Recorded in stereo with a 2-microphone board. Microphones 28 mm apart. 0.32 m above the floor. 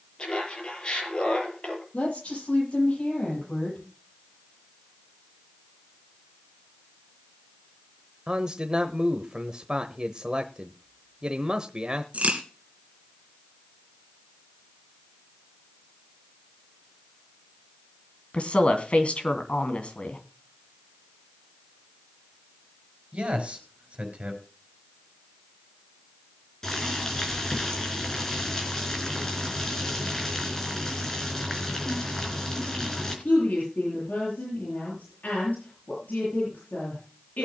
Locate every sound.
0.2 s laughter: 30° left (ahead or behind), 6 m
1.9 s a woman speaking: 50° left (ahead or behind), 10 m
8.3 s a man speaking: 30° right (ahead or behind), 1.0 m
12.1 s a crack: 55° right (ahead or behind), 2.5 m
18.3 s a woman speaking: 45° left (ahead or behind), 2 m
23.1 s a man speaking: 50° right (ahead or behind), 5 m
26.6 s boiling: 15° left (ahead or behind), 4 m
33.2 s a woman speaking: 70° left (ahead or behind), 8 m